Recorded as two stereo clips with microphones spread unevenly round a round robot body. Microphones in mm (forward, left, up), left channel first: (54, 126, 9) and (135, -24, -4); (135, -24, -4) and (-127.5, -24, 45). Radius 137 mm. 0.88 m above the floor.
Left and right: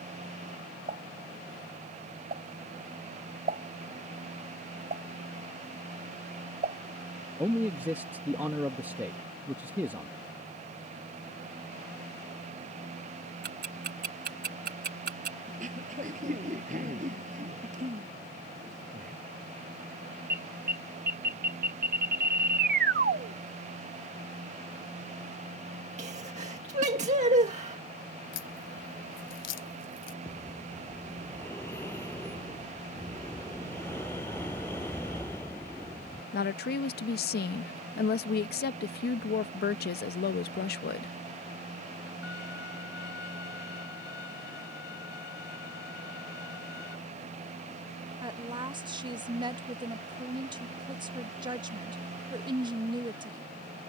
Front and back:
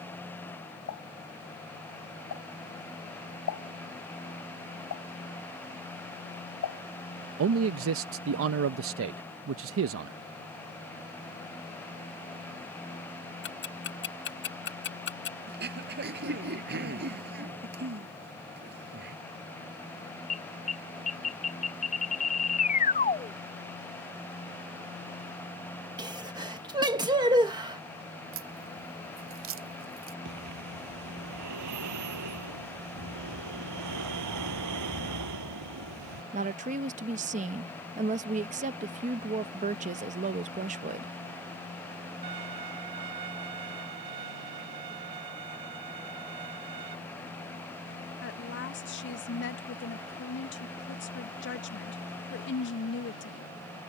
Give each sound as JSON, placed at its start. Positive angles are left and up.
{"t": 0.9, "sound": "a pop", "azimuth_deg": -30}
{"t": 7.4, "sound": "a man speaking", "azimuth_deg": -140}
{"t": 13.4, "sound": "ticking", "azimuth_deg": -45}
{"t": 15.5, "sound": "throat clearing", "azimuth_deg": -125}
{"t": 20.3, "sound": "an alarm", "azimuth_deg": -55}
{"t": 26.0, "sound": "a sneeze", "azimuth_deg": -100}
{"t": 28.3, "sound": "a crack", "azimuth_deg": 135}
{"t": 30.2, "sound": "breathing", "azimuth_deg": -160}
{"t": 36.3, "sound": "a woman speaking", "azimuth_deg": 115}
{"t": 42.2, "sound": "a violin", "azimuth_deg": 165}
{"t": 48.2, "sound": "a woman speaking", "azimuth_deg": -10}